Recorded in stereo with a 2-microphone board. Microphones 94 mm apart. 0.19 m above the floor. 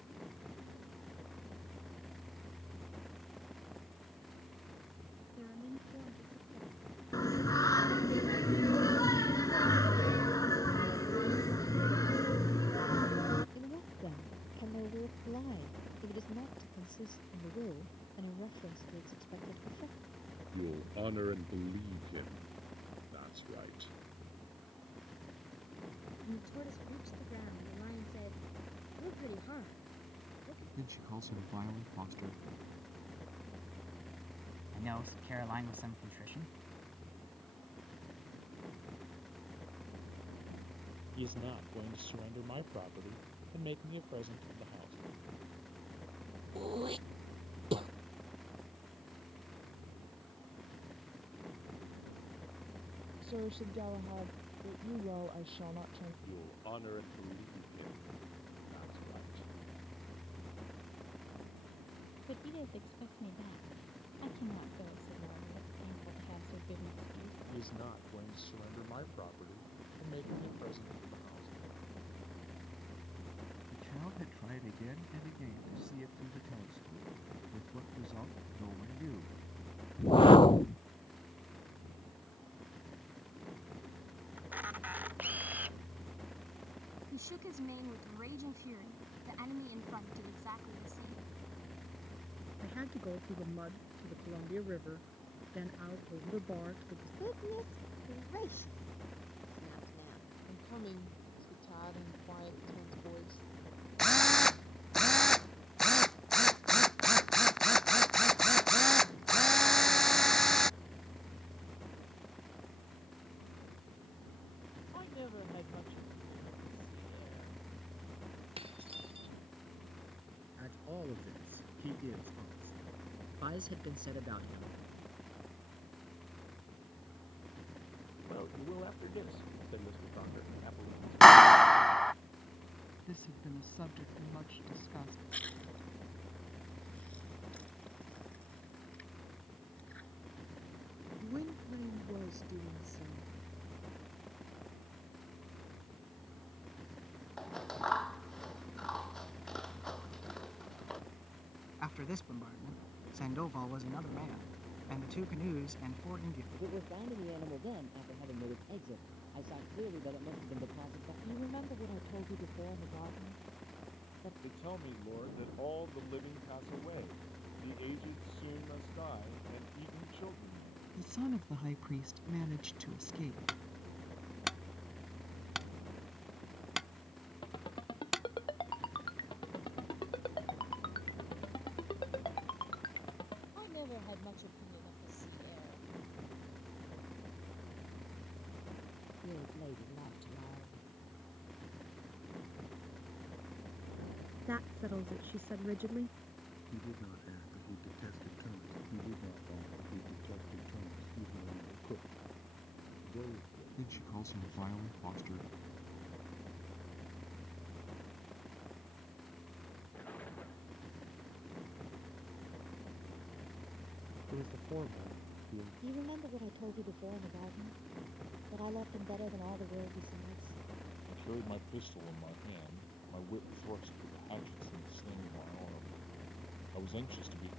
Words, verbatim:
In what then can their worth lie, if it is not to consist in the will and a reference to its expected effect? You'll honor and believe him. That's right. When the tortoise reached the ground, the lion said, "You're pretty hard." Then she calls him vile impostor. I know, said Caroline with some contrition. He is not going to surrender my property and make me a present of the house. Sir, said Galahad, wit you well I shall not turn. You'll honor and believe him. That's right. But Edith expects me back. I cannot go, said Margaret, thankful to have so good an excuse. He is not going to surrender my property and make me a present of the house. The child had tried again and again to see it through the telescope, with what result no one knew. He shook his mane with rage and fury. The enemy in front did exactly the same. I had to go through the mud to the Columbia River, then out over the bar to the... Goodness gracious, snapped Nan. I'm coming, said Tad in a quiet, tense voice. I never had much opinion of the sea air. At all events, he is off. Spies had been set about him. Well, you will after this, said Mister Conger, happily. This had been a subject much discussed. Gwynplaine was doing so. After this bombardment, Sandoval was another man, and the two canoes and four Indians. If it were found in the animal den after having made its exit, I saw clearly that it must have been deposited back. Do you remember what I told you before in the garden? That they tell me, Lord, that all the living pass away. The aged soon must die, and even children. The son of the high priest managed to escape. I never had much opinion of the sea air. The old lady laughed aloud. That settles it, she said rigidly. He did not add that he detested turnips. He did not add that he detested turnips, even when they were cooked. Go with them. Then she calls him vile impostor. It was the foreman who... Do you remember what I told you before in the garden? That I loved him better than all the world besides? I carried my pistol in my hand, my whip thrust with the hatchets in the sling of my arm. I was anxious to be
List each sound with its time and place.
5.4 s a woman speaking: centre (ahead or behind); by 6.9 s 20° right (ahead or behind)
7.1 s singing: 40° left (ahead or behind)
13.6 s a woman speaking: 55° left (ahead or behind)
20.5 s a man speaking: 60° right (ahead or behind)
26.2 s a woman speaking: 40° left (ahead or behind)
30.8 s a man speaking: 35° right (ahead or behind)
34.7 s a man speaking: 20° right (ahead or behind)
41.2 s a man speaking: 65° right (ahead or behind)
46.5 s throat clearing: 75° right (ahead or behind)
53.2 s a woman speaking: 75° right (ahead or behind)
56.2 s a man speaking: 60° left (ahead or behind)
62.3 s a woman speaking: 85° left
67.5 s a man speaking: 70° left (ahead or behind)
73.7 s a man speaking: 10° right (ahead or behind)
80.0 s a whoosh: 65° left (ahead or behind)
84.4 s a camera shutter: 20° right (ahead or behind)
87.1 s a woman speaking: 35° right (ahead or behind)
92.6 s a woman speaking: 15° right (ahead or behind)
97.2 s a woman speaking: 25° left (ahead or behind)
100.5 s a woman speaking: 65° left (ahead or behind)
104.0 s a drill: 5° left (ahead or behind)
114.9 s a woman speaking: 60° left (ahead or behind)
118.6 s dishes clattering: 85° right
120.6 s a man speaking: 20° right (ahead or behind)
123.4 s a man speaking: 60° right (ahead or behind)
128.3 s a man speaking: 65° left (ahead or behind)
131.2 s a clap: 5° left (ahead or behind)
133.1 s a woman speaking: 15° left (ahead or behind)
135.3 s a splash: 15° left (ahead or behind)
141.2 s a woman speaking: 35° right (ahead or behind)
147.4 s scissors: 5° left (ahead or behind)
151.8 s a man speaking: 5° left (ahead or behind)
156.5 s a man speaking: 55° right (ahead or behind)
161.2 s a woman speaking: 70° left (ahead or behind)
164.4 s a man speaking: 80° left
171.0 s a woman speaking: 10° right (ahead or behind)
173.5 s a clunk: 5° right (ahead or behind)
177.4 s a ringtone: 55° left (ahead or behind)
183.6 s a woman speaking: 35° left (ahead or behind)
189.2 s a woman speaking: 75° left (ahead or behind)
194.5 s a woman speaking: 25° right (ahead or behind)
196.7 s a man speaking: 35° left (ahead or behind)
198.9 s a man speaking: 50° left (ahead or behind)
203.8 s a man speaking: 35° left (ahead or behind)
209.9 s an explosion: 15° left (ahead or behind)
214.3 s a man speaking: 65° right (ahead or behind)
215.8 s a woman speaking: 65° right (ahead or behind)
221.1 s a man speaking: 70° left (ahead or behind)